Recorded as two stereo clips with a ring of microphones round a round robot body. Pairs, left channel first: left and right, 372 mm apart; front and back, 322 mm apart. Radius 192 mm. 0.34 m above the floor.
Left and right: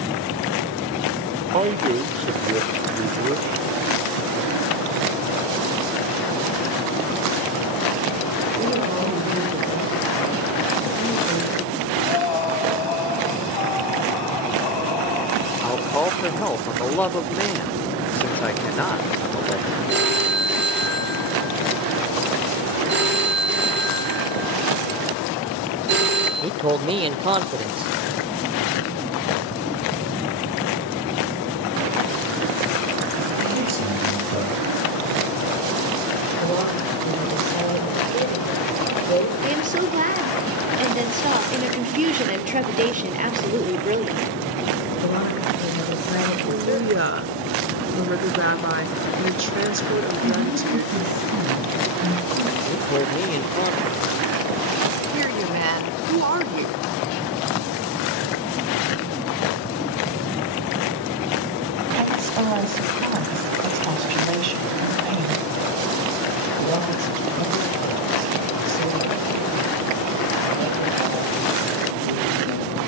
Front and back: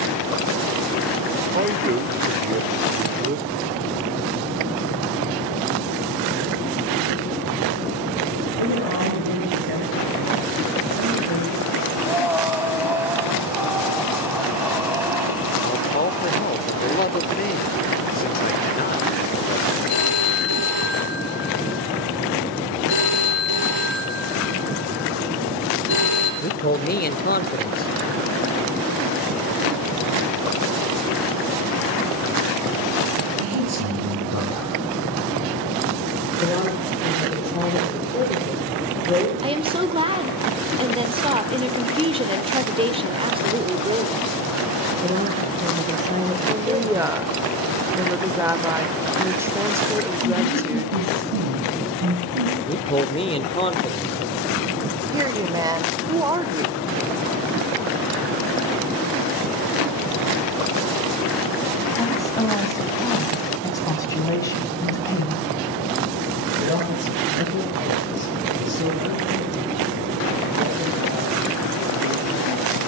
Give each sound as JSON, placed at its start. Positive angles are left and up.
{"t": 1.5, "sound": "a man speaking", "azimuth_deg": -145, "distance_m": 1.0}
{"t": 8.6, "sound": "a woman speaking", "azimuth_deg": -170, "distance_m": 5.5}
{"t": 12.0, "sound": "breathing", "azimuth_deg": 95, "distance_m": 1.9}
{"t": 15.6, "sound": "a man speaking", "azimuth_deg": 10, "distance_m": 0.9}
{"t": 19.9, "sound": "a phone ringing", "azimuth_deg": -30, "distance_m": 4.0}
{"t": 26.4, "sound": "a man speaking", "azimuth_deg": -25, "distance_m": 0.9}
{"t": 33.4, "sound": "a man speaking", "azimuth_deg": -130, "distance_m": 9.0}
{"t": 36.4, "sound": "a woman speaking", "azimuth_deg": -85, "distance_m": 7.5}
{"t": 39.4, "sound": "a woman speaking", "azimuth_deg": -130, "distance_m": 1.4}
{"t": 45.0, "sound": "a woman speaking", "azimuth_deg": 110, "distance_m": 5.0}
{"t": 46.4, "sound": "a woman speaking", "azimuth_deg": -105, "distance_m": 1.0}
{"t": 50.2, "sound": "a woman speaking", "azimuth_deg": -140, "distance_m": 4.0}
{"t": 52.7, "sound": "a man speaking", "azimuth_deg": 50, "distance_m": 1.2}
{"t": 55.1, "sound": "a woman speaking", "azimuth_deg": -105, "distance_m": 1.3}
{"t": 62.0, "sound": "a woman speaking", "azimuth_deg": -80, "distance_m": 3.0}
{"t": 66.5, "sound": "a man speaking", "azimuth_deg": -115, "distance_m": 9.0}